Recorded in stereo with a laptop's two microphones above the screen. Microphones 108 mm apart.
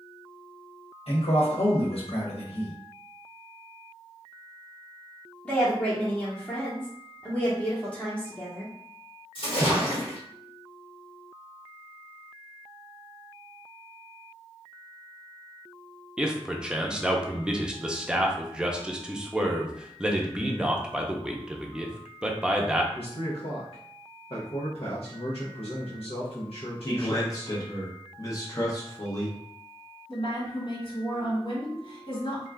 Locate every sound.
1.1 s a man speaking: 75° left (ahead or behind), 1.1 m
5.5 s a woman speaking: 15° left (ahead or behind), 0.9 m
9.3 s a splash: 60° left (ahead or behind), 1.2 m
16.2 s a man speaking: 10° right (ahead or behind), 0.6 m
22.9 s a man speaking: 70° left (ahead or behind), 0.7 m
26.8 s a man speaking: 35° left (ahead or behind), 0.7 m
30.1 s a woman speaking: 55° left (ahead or behind), 1.5 m